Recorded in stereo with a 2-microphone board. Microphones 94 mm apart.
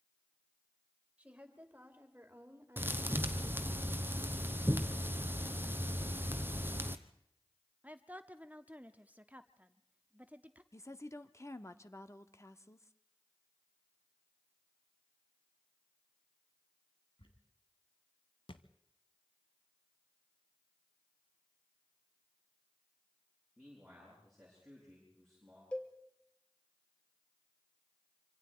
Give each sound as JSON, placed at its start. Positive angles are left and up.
{"t": 1.2, "sound": "a woman speaking", "side_deg": -15, "distance_m": 2.5}
{"t": 2.8, "sound": "a thud", "side_deg": -25, "distance_m": 1.0}
{"t": 7.8, "sound": "a woman speaking", "side_deg": -15, "distance_m": 0.8}
{"t": 10.7, "sound": "a woman speaking", "side_deg": 30, "distance_m": 0.9}
{"t": 17.2, "sound": "a squeak", "side_deg": 75, "distance_m": 3.0}
{"t": 18.5, "sound": "a thud", "side_deg": 70, "distance_m": 0.8}
{"t": 23.6, "sound": "a man speaking", "side_deg": 0, "distance_m": 8.0}
{"t": 25.7, "sound": "a cowbell", "side_deg": 10, "distance_m": 3.0}